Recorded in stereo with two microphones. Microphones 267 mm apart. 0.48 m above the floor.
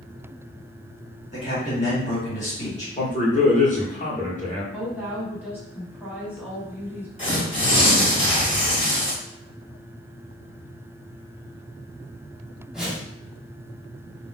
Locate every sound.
1.3 s a man speaking: 25° left (ahead or behind), 1.7 m
3.0 s a man speaking: 30° left (ahead or behind), 1.1 m
4.7 s a woman speaking: 5° right (ahead or behind), 1.8 m
7.2 s tearing paper: 25° left (ahead or behind), 1.8 m
12.7 s a whoosh: centre (ahead or behind), 1.5 m